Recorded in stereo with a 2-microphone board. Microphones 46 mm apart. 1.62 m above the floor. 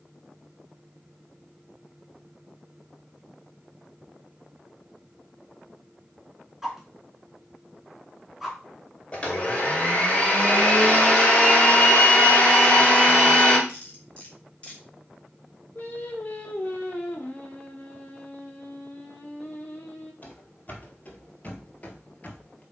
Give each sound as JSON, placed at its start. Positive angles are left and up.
{"t": 6.6, "sound": "a whoosh", "side_deg": -5, "distance_m": 3.0}
{"t": 9.1, "sound": "a blender", "side_deg": 25, "distance_m": 2.5}
{"t": 13.7, "sound": "cutlery clinking", "side_deg": 25, "distance_m": 2.5}
{"t": 15.8, "sound": "singing", "side_deg": 35, "distance_m": 2.0}
{"t": 20.2, "sound": "running footsteps", "side_deg": 35, "distance_m": 2.5}